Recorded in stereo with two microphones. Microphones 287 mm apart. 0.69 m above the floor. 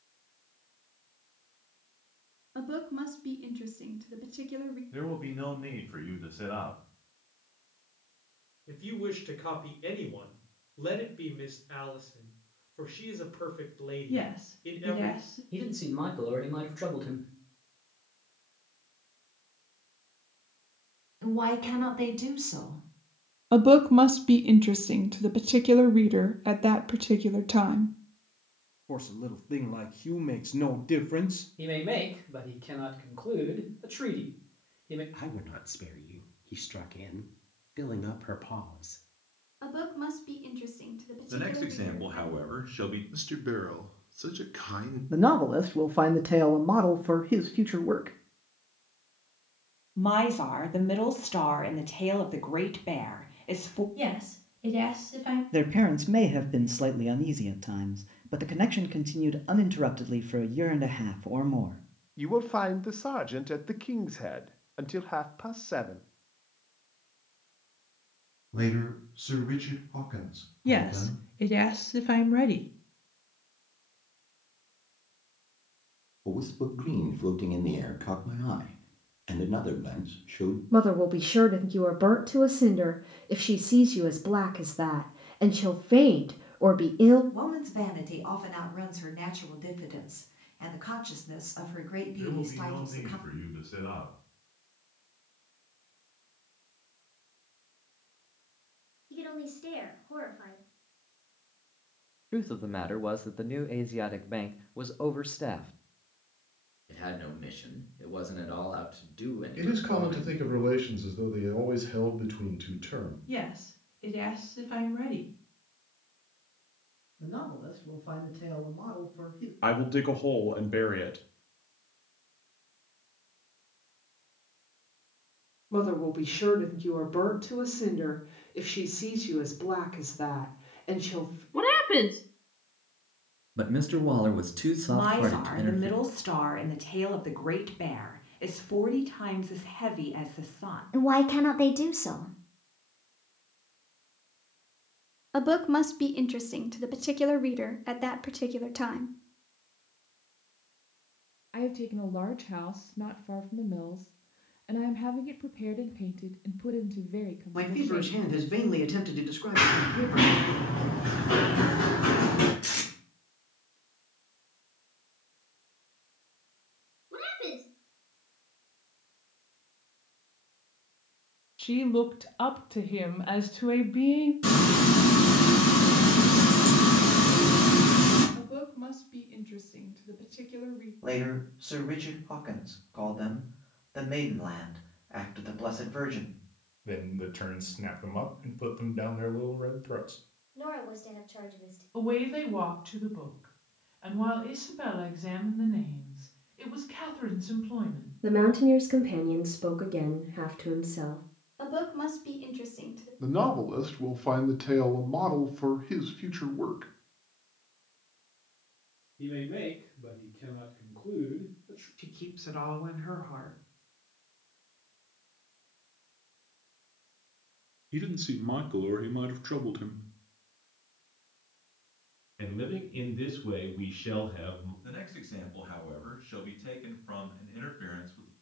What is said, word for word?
A book must be interesting to the particular reader. There will be no need for you to sit up. If you wish to copy anyone, let it be Miss Allison, for she is a perfect lady. Yes, in every... yes. He didn't see Michael, or he might have troubled him. Why cannot they do so? A book must be interesting to the particular reader at that particular time. Of course, a little thing like Hugh makes no difference. He may make, but he cannot conclude, a treaty. He may... I would not spare you, he struck in, filling up her pause. A book must be interesting to the particular The next example, reader. however, shall be... Mister Barrow, such a kind... The novelist will find the tale a model for his future work. Mizar, the middle star in the tale of the Great Bear, is for... Yes, it asks if I'm... Their parents may have been slightly uneasy at times, but the connection continued uninterruptedly for a year and a half or more. You will find the sergeant at the King's Head until half past seven. Later, Sir Richard Hawkins. Yes, them. It asks if I'm ready. A wisp of green floating in the air caught my eye, and another glance showed... Mother will be sure to think you are burnt to a cinder if she sees you as black as that, and she'll faint or be ill. Woman's vanity often outruns her natural diffidence, and the consciousness of her great beauty stifles the... There will be no need for you to sit up. He could only stare, horrified. Truth of the matter was that the new Asiatic Bank was overstaffed. It had no mission. It wasn't at all out to do anything. It is common to think of relations as though they always held between two terms. Yes, it asks if I'm ready. The novelist will find the tale a model for his... I will dig a hole and bury it. Mother will be sure to think you are burnt to a cinder if she sees you as black as that, and she'll... What happened? But Mister Waller was too soft-hearted to interfere. Mizar, the middle star in the tale of the Great Bear, is forty times as heavy as the sun. Why cannot they do so? A book must be interesting to the particular reader at that particular time. I have taken a large house not far from the mills, and I am having it prepared and painted and put into very comfortable shape. My feverish hand has vainly attempted to describe it on paper. What happened? She looked up to him as to a being... A book must be interesting to the particular reader. Later, Sir Richard Hawkins called them the Maidenland, after the Blessed Virgin. Then the Terns snapped them up and put them down their little red throats. Nora was to have charge of this. Away they walked to the book, and while Isabella examined the names, it was Catherine's employment. The mountaineer's companion spoke again, half to himself. A book must be interesting to the... The novelist will find the tale a model for his future work. He may make, but he cannot conclude. She keeps it all in her heart. He didn't see Michael, or he might have troubled him. And living in this way, we shall have... The next example, however, shall be taken from an interference with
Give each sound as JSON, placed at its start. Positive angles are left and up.
{"t": 2.5, "sound": "a woman speaking", "side_deg": -40, "distance_m": 1.6}
{"t": 4.9, "sound": "a man speaking", "side_deg": 5, "distance_m": 3.0}
{"t": 8.7, "sound": "a woman speaking", "side_deg": 45, "distance_m": 2.5}
{"t": 14.1, "sound": "a woman speaking", "side_deg": 50, "distance_m": 1.0}
{"t": 15.5, "sound": "a man speaking", "side_deg": 0, "distance_m": 2.5}
{"t": 21.2, "sound": "a woman speaking", "side_deg": -75, "distance_m": 1.7}
{"t": 23.5, "sound": "a woman speaking", "side_deg": -20, "distance_m": 0.6}
{"t": 28.9, "sound": "a man speaking", "side_deg": 30, "distance_m": 0.7}
{"t": 31.6, "sound": "a man speaking", "side_deg": -10, "distance_m": 3.0}
{"t": 35.1, "sound": "a woman speaking", "side_deg": 35, "distance_m": 1.2}
{"t": 39.6, "sound": "a woman speaking", "side_deg": 65, "distance_m": 2.5}
{"t": 41.3, "sound": "a man speaking", "side_deg": -60, "distance_m": 1.4}
{"t": 43.1, "sound": "a man speaking", "side_deg": -50, "distance_m": 1.1}
{"t": 45.1, "sound": "a man speaking", "side_deg": -5, "distance_m": 0.6}
{"t": 50.0, "sound": "a woman speaking", "side_deg": 20, "distance_m": 1.2}
{"t": 54.0, "sound": "a woman speaking", "side_deg": -25, "distance_m": 3.5}
{"t": 55.5, "sound": "a man speaking", "side_deg": -25, "distance_m": 0.7}
{"t": 62.2, "sound": "a man speaking", "side_deg": 5, "distance_m": 0.5}
{"t": 68.5, "sound": "a man speaking", "side_deg": 45, "distance_m": 5.5}
{"t": 70.7, "sound": "a woman speaking", "side_deg": 35, "distance_m": 0.7}
{"t": 76.2, "sound": "a man speaking", "side_deg": 25, "distance_m": 1.7}
{"t": 80.7, "sound": "a woman speaking", "side_deg": -15, "distance_m": 0.7}
{"t": 87.3, "sound": "a woman speaking", "side_deg": 80, "distance_m": 3.0}
{"t": 92.2, "sound": "a man speaking", "side_deg": 75, "distance_m": 2.5}
{"t": 99.1, "sound": "a woman speaking", "side_deg": 65, "distance_m": 2.5}
{"t": 102.3, "sound": "a man speaking", "side_deg": 5, "distance_m": 0.7}
{"t": 106.9, "sound": "a man speaking", "side_deg": 50, "distance_m": 2.5}
{"t": 109.6, "sound": "a man speaking", "side_deg": -40, "distance_m": 2.0}
{"t": 113.3, "sound": "a woman speaking", "side_deg": 60, "distance_m": 3.0}
{"t": 117.2, "sound": "a man speaking", "side_deg": 50, "distance_m": 4.0}
{"t": 119.6, "sound": "a man speaking", "side_deg": 35, "distance_m": 1.1}
{"t": 125.7, "sound": "a woman speaking", "side_deg": 20, "distance_m": 2.0}
{"t": 131.5, "sound": "a woman speaking", "side_deg": 5, "distance_m": 0.7}
{"t": 133.6, "sound": "a man speaking", "side_deg": -45, "distance_m": 0.9}
{"t": 134.9, "sound": "a woman speaking", "side_deg": 50, "distance_m": 1.6}
{"t": 140.9, "sound": "a woman speaking", "side_deg": 10, "distance_m": 0.9}
{"t": 145.3, "sound": "a woman speaking", "side_deg": 0, "distance_m": 0.9}
{"t": 151.5, "sound": "a woman speaking", "side_deg": 35, "distance_m": 0.6}
{"t": 157.5, "sound": "a man speaking", "side_deg": 65, "distance_m": 2.5}
{"t": 159.6, "sound": "running footsteps", "side_deg": 40, "distance_m": 4.5}
{"t": 162.6, "sound": "tape being pulled", "side_deg": 55, "distance_m": 1.9}
{"t": 167.1, "sound": "a woman speaking", "side_deg": -50, "distance_m": 1.8}
{"t": 171.6, "sound": "a woman speaking", "side_deg": 20, "distance_m": 0.9}
{"t": 174.4, "sound": "frying", "side_deg": 50, "distance_m": 4.0}
{"t": 178.3, "sound": "a woman speaking", "side_deg": 35, "distance_m": 2.5}
{"t": 181.0, "sound": "a man speaking", "side_deg": -5, "distance_m": 3.5}
{"t": 186.8, "sound": "a man speaking", "side_deg": 30, "distance_m": 1.9}
{"t": 190.6, "sound": "a woman speaking", "side_deg": 20, "distance_m": 3.0}
{"t": 191.9, "sound": "a woman speaking", "side_deg": -5, "distance_m": 3.5}
{"t": 198.2, "sound": "a woman speaking", "side_deg": -30, "distance_m": 1.0}
{"t": 201.6, "sound": "a woman speaking", "side_deg": 25, "distance_m": 3.0}
{"t": 203.2, "sound": "a man speaking", "side_deg": 0, "distance_m": 1.5}
{"t": 209.2, "sound": "a man speaking", "side_deg": 40, "distance_m": 1.9}
{"t": 212.0, "sound": "a woman speaking", "side_deg": 65, "distance_m": 2.5}
{"t": 217.9, "sound": "a man speaking", "side_deg": -40, "distance_m": 1.1}
{"t": 222.4, "sound": "a man speaking", "side_deg": 60, "distance_m": 3.0}
{"t": 224.8, "sound": "a man speaking", "side_deg": 75, "distance_m": 4.0}